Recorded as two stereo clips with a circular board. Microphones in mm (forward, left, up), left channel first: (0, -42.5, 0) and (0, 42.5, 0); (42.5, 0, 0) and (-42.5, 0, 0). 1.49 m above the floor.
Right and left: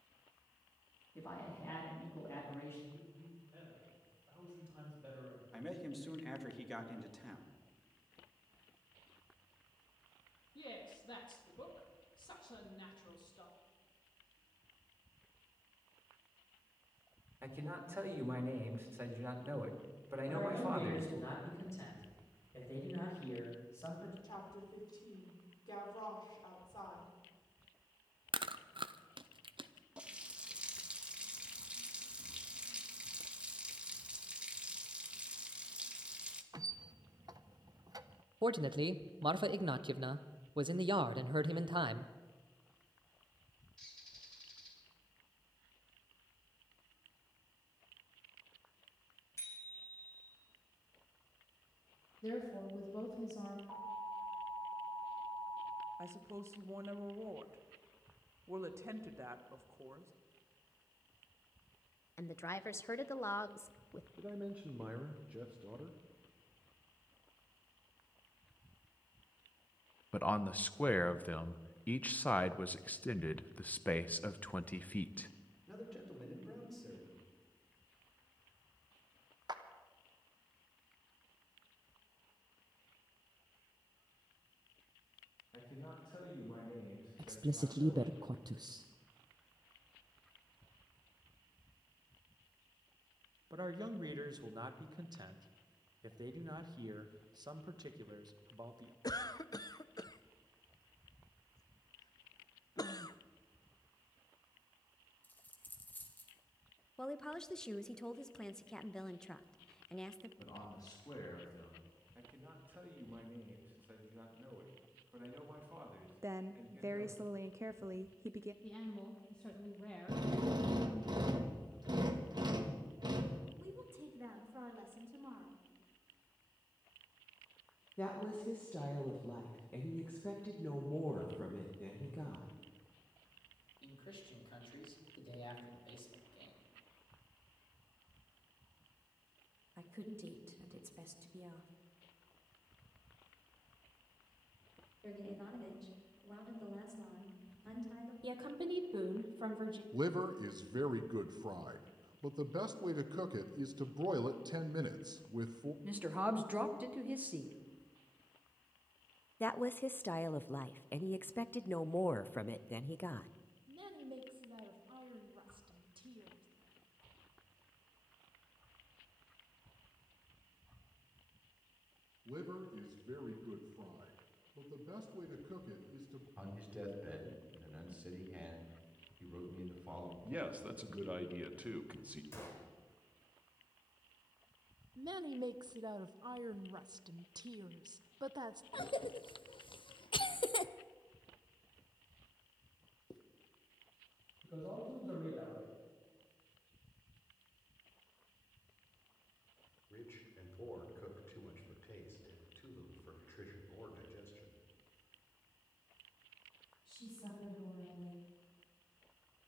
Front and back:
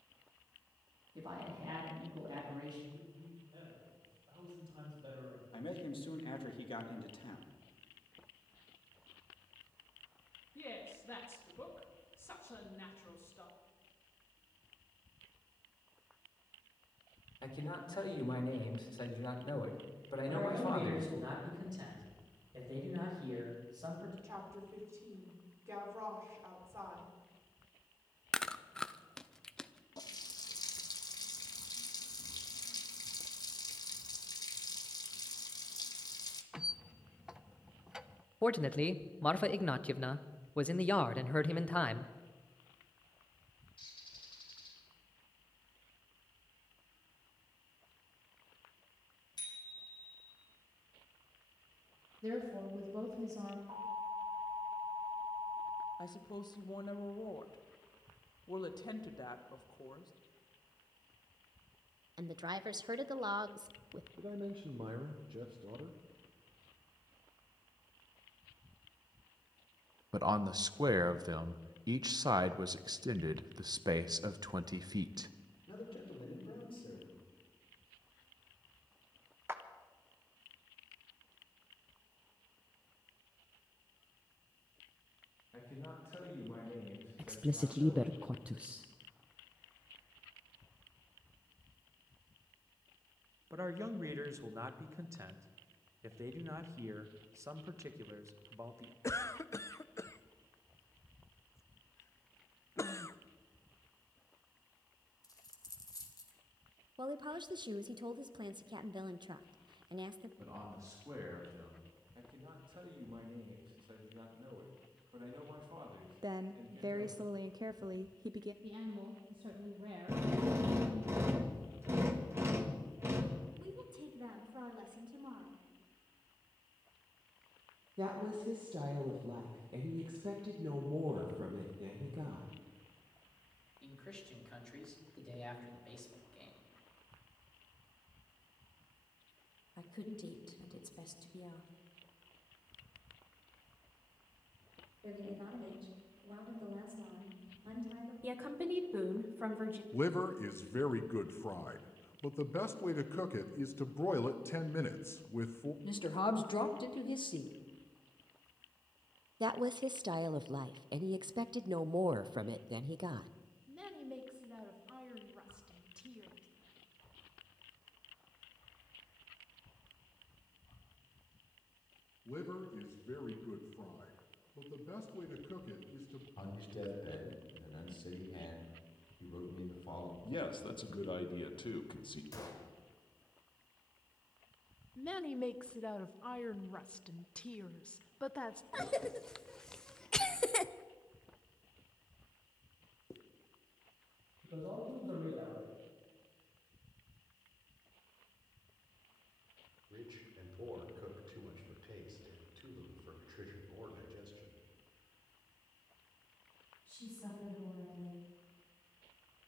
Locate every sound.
1.1 s a man speaking: 150° right, 4 m
2.9 s a man speaking: 160° left, 9 m
5.5 s a man speaking: straight ahead, 2 m
10.6 s a woman speaking: 65° right, 2.5 m
17.4 s a man speaking: 30° left, 2.5 m
20.3 s a man speaking: 145° right, 8 m
24.2 s a woman speaking: 125° right, 4 m
28.3 s chewing: 80° left, 0.6 m
30.0 s a running tap: 20° left, 1.0 m
36.5 s a squeak: 100° left, 0.6 m
38.4 s a man speaking: 75° left, 0.7 m
43.8 s a bird: 5° right, 5 m
49.4 s a bicycle bell: 30° right, 4.5 m
52.2 s a woman speaking: 135° right, 2 m
53.7 s an alarm: 175° right, 8 m
56.0 s a woman speaking: 35° left, 1.2 m
62.2 s a woman speaking: 145° right, 0.7 m
64.2 s a man speaking: 165° left, 1.0 m
70.1 s a man speaking: 160° right, 0.7 m
75.7 s a man speaking: 5° right, 4 m
79.5 s a clap: 120° left, 1.0 m
85.5 s a man speaking: 60° right, 3 m
87.2 s a woman speaking: 105° left, 0.5 m
93.5 s a man speaking: 125° left, 1.3 m
99.0 s a cough: 55° right, 0.6 m
105.2 s a dropped coin: 25° right, 1.8 m
107.0 s a woman speaking: 170° right, 0.8 m
110.4 s a man speaking: 130° right, 3 m
112.2 s a man speaking: 160° left, 2.5 m
116.2 s a woman speaking: 145° left, 0.5 m
118.6 s a woman speaking: 165° right, 1.6 m
120.1 s a drill: 120° left, 1.4 m
123.6 s a woman speaking: 150° left, 2.5 m
128.0 s a woman speaking: 160° right, 2.0 m
133.8 s a man speaking: 80° right, 3.5 m
139.8 s a woman speaking: 30° left, 1.9 m
145.0 s a woman speaking: 175° right, 6 m
148.2 s a woman speaking: 115° left, 1.8 m
149.9 s a man speaking: 60° left, 1.1 m
155.8 s a woman speaking: 20° left, 1.3 m
159.4 s a woman speaking: 155° right, 0.6 m
163.7 s a woman speaking: 100° left, 2 m
165.5 s a whoosh: straight ahead, 3.5 m
172.2 s a man speaking: 45° left, 1.8 m
176.4 s a man speaking: 15° left, 4 m
180.2 s a man speaking: 15° left, 1.5 m
182.3 s a gunshot: 35° right, 2 m
185.0 s a woman speaking: 75° left, 0.6 m
188.7 s a cough: 85° right, 0.6 m
193.1 s a zipper: 55° right, 0.9 m
194.4 s a man speaking: 175° left, 7 m
199.9 s a man speaking: 150° right, 4 m
206.8 s a woman speaking: 70° right, 9 m